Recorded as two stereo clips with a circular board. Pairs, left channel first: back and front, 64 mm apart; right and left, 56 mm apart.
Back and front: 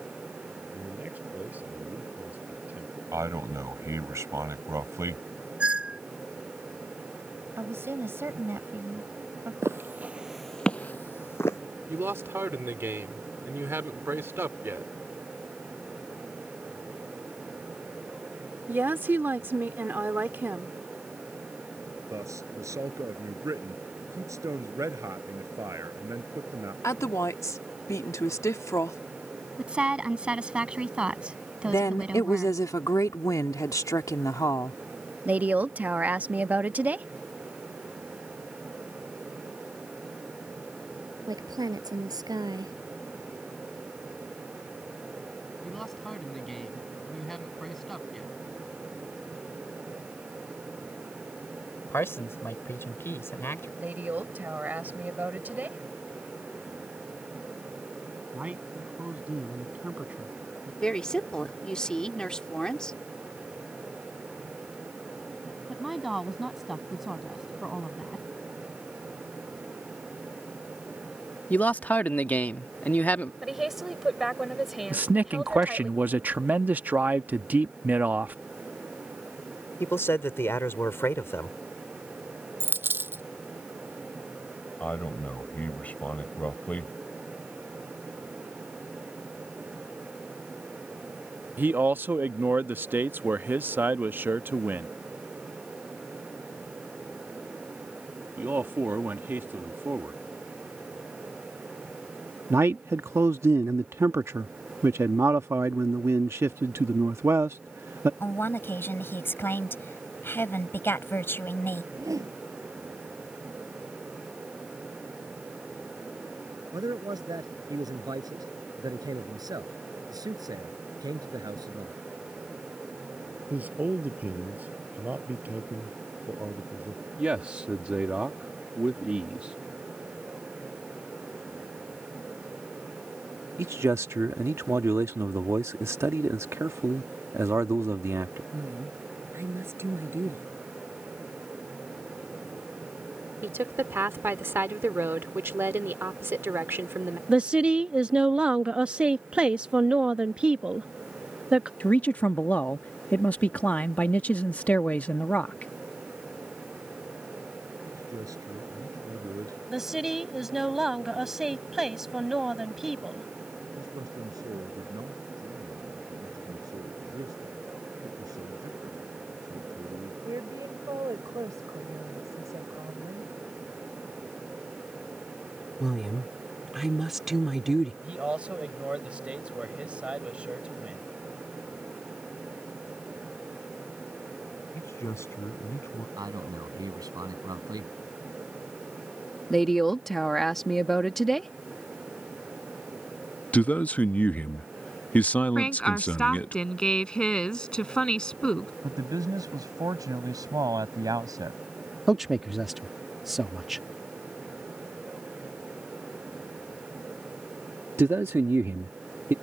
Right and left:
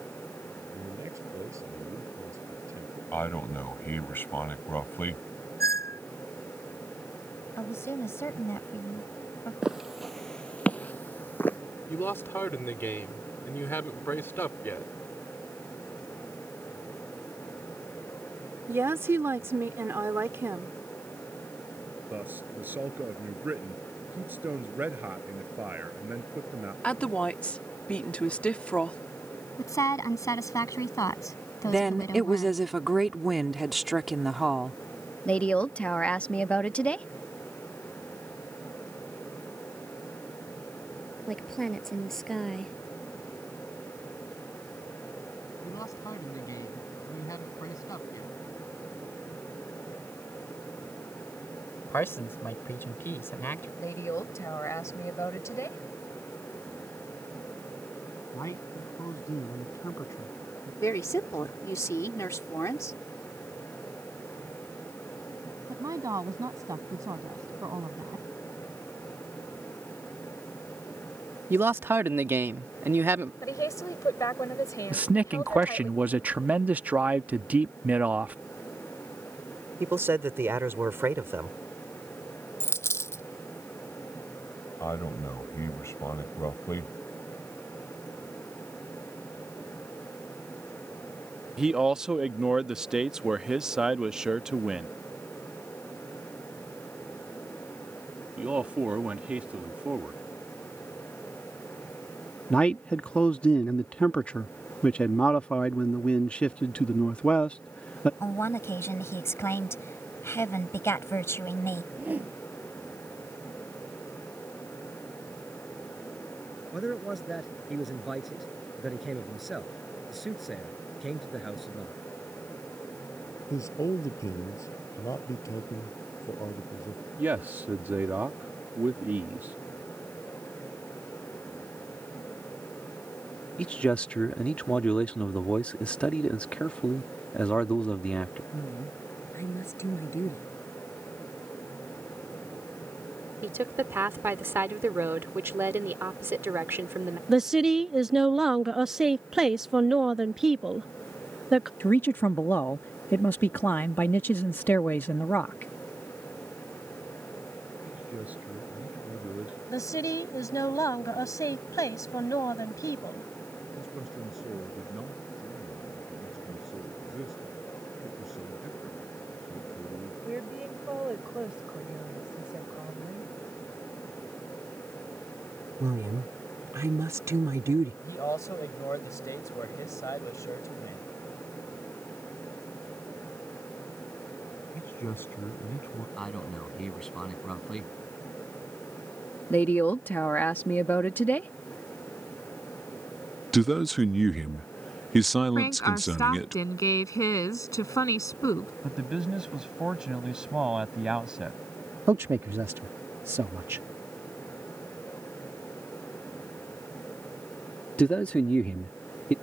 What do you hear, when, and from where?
0.7 s a man speaking: 65° left
3.1 s a man speaking: 40° right
5.6 s a squeak: 70° right
7.6 s a woman speaking: 50° right
9.6 s footsteps: 15° left; by 11.6 s 140° right
11.9 s a man speaking: 50° right
18.7 s a woman speaking: 55° left
22.1 s a man speaking: 35° left
26.8 s a woman speaking: 155° right
29.6 s a woman speaking: 75° right
31.6 s a woman speaking: straight behind
35.2 s a woman speaking: 45° right
41.3 s a woman speaking: 5° right
45.6 s a man speaking: 95° right
51.9 s a man speaking: 135° right
53.8 s a woman speaking: 60° right
58.3 s a man speaking: 70° right
60.8 s a woman speaking: 105° right
65.7 s a woman speaking: 85° left
71.5 s a man speaking: 120° left
73.4 s a woman speaking: 85° right
74.9 s a man speaking: 50° left
79.8 s a man speaking: 130° left
82.6 s a dropped coin: 55° right
84.8 s a man speaking: 115° right
91.6 s a man speaking: 25° left
98.4 s a man speaking: 40° left
102.5 s a man speaking: 30° right
108.2 s a woman speaking: 130° right
111.9 s a whoosh: 30° left
116.7 s a man speaking: straight ahead
123.5 s a man speaking: 65° right
127.2 s a man speaking: 60° left
133.6 s a man speaking: 30° right
138.5 s a woman speaking: 50° right
143.4 s a woman speaking: 50° left
147.3 s a woman speaking: 30° left
151.8 s a man speaking: 125° right
157.8 s a man speaking: 30° left
159.7 s a woman speaking: 85° right
163.8 s a man speaking: 5° left
170.2 s a woman speaking: 20° left
175.8 s a woman speaking: 85° left
178.0 s a man speaking: 70° right
184.7 s a man speaking: 135° right
186.2 s a man speaking: 10° right
189.5 s a woman speaking: 100° right
193.5 s a man speaking: 175° right
195.6 s a woman speaking: 105° right
198.8 s a man speaking: 15° left
202.1 s a man speaking: 85° left
208.0 s a man speaking: 35° right